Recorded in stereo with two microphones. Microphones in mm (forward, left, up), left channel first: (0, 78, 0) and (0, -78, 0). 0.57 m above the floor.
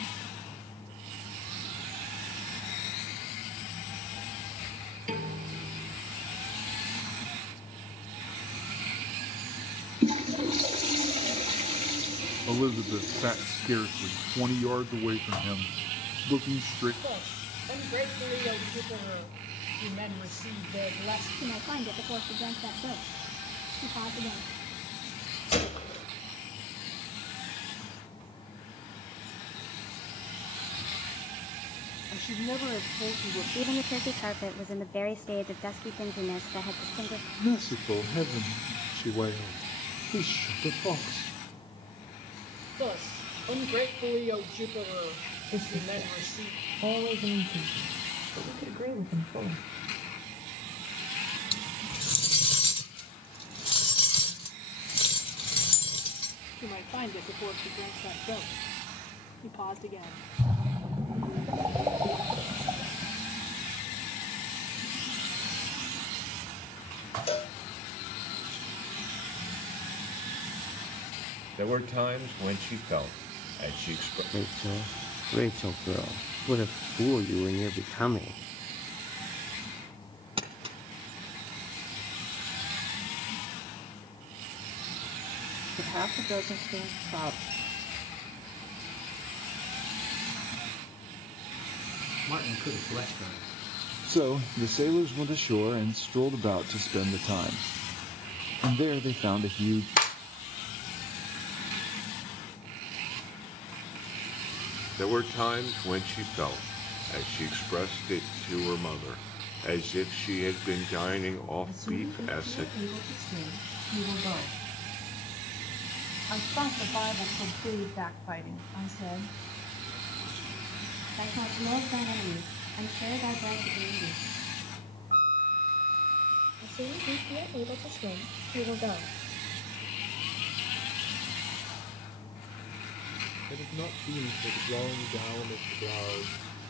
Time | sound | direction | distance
5.1 | a piano | 65° right (ahead or behind) | 7 m
10.0 | a toilet flushing | 45° right (ahead or behind) | 1.7 m
12.5 | a man speaking | 20° right (ahead or behind) | 0.6 m
17.0 | a woman speaking | 70° right (ahead or behind) | 3.5 m
21.4 | a woman speaking | 40° right (ahead or behind) | 1.4 m
25.5 | a gunshot | 45° left (ahead or behind) | 1.9 m
32.1 | a woman speaking | 25° left (ahead or behind) | 1.4 m
33.5 | a woman speaking | 10° left (ahead or behind) | 0.6 m
37.4 | a man speaking | 30° left (ahead or behind) | 1.5 m
42.8 | a woman speaking | 55° right (ahead or behind) | 2.5 m
45.5 | a woman speaking | 70° right (ahead or behind) | 3 m
51.5 | cutlery clinking | 35° left (ahead or behind) | 1.1 m
56.6 | a woman speaking | 50° left (ahead or behind) | 1.4 m
60.4 | a splash | 30° right (ahead or behind) | 1.9 m
67.3 | a cowbell | 40° left (ahead or behind) | 0.9 m
71.6 | a man speaking | 65° right (ahead or behind) | 1.9 m
74.3 | a woman speaking | 10° left (ahead or behind) | 0.7 m
80.4 | crumpling | 40° right (ahead or behind) | 3 m
85.8 | a woman speaking | 30° right (ahead or behind) | 1.3 m
87.5 | a clink | 15° right (ahead or behind) | 4.5 m
92.3 | a man speaking | 30° right (ahead or behind) | 5 m
94.1 | a man speaking | 35° right (ahead or behind) | 0.7 m
100.0 | a clap | 65° left (ahead or behind) | 1.3 m
105.0 | a man speaking | 5° left (ahead or behind) | 1.1 m
111.7 | a woman speaking | 25° right (ahead or behind) | 5 m
116.3 | a woman speaking | 20° left (ahead or behind) | 3.5 m
121.2 | a woman speaking | 60° right (ahead or behind) | 4 m
125.1 | a flute | 65° right (ahead or behind) | 0.9 m
126.6 | a woman speaking | 60° right (ahead or behind) | 2 m
133.5 | a man speaking | 55° left (ahead or behind) | 1.7 m